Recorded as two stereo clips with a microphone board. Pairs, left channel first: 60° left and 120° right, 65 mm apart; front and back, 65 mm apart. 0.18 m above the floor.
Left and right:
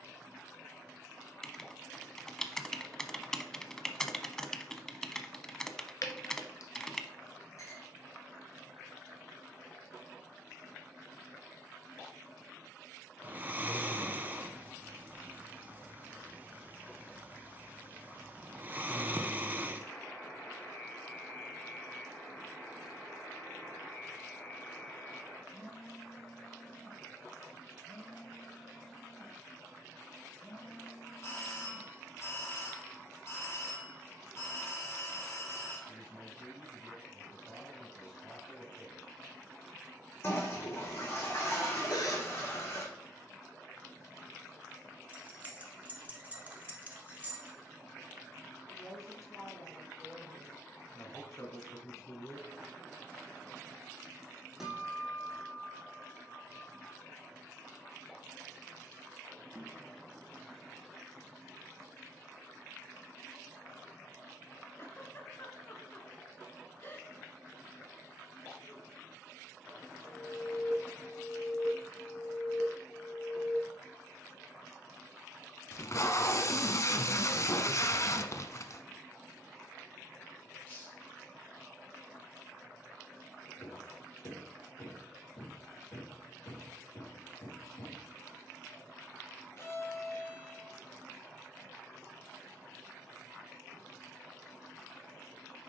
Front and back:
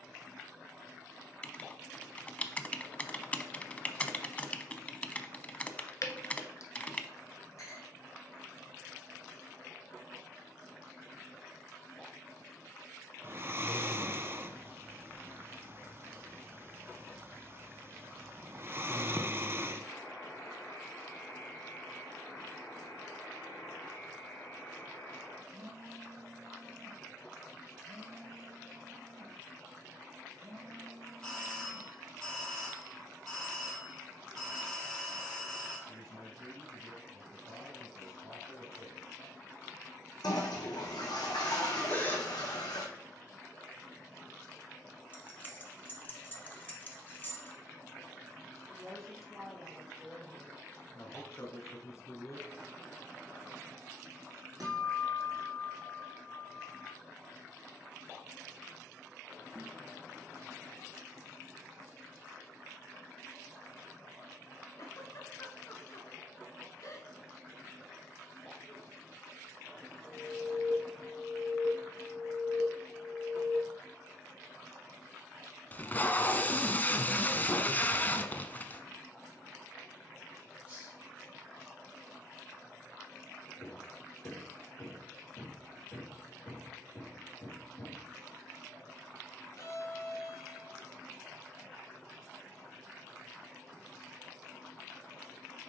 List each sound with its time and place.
1.4 s writing: 5° right, 0.6 m
6.0 s dripping: 30° left, 0.9 m
7.6 s a clink: 30° left, 2.5 m
13.2 s snoring: 165° right, 0.6 m
19.8 s a buzzer: 20° left, 3 m
25.5 s a phone buzzing: 145° left, 1.2 m
31.2 s a doorbell: 75° left, 3 m
35.9 s a man speaking: 175° left, 3.5 m
40.2 s a toilet flushing: 10° left, 2 m
41.9 s a gasp: 60° left, 1.3 m
45.1 s cutlery clinking: 55° right, 1.2 m
48.7 s a woman speaking: 90° left, 3.5 m
50.9 s a man speaking: 35° left, 1.9 m
54.6 s a guitar: 155° left, 3 m
59.5 s knocking: 120° right, 0.8 m
64.8 s a giggle: 15° left, 1.3 m
70.0 s an alarm: 5° left, 1.8 m
75.7 s tape being pulled: 50° left, 0.5 m
80.7 s a hiss: 115° left, 3.5 m
83.6 s hammering: 45° left, 2 m
89.6 s a violin: 20° left, 1.4 m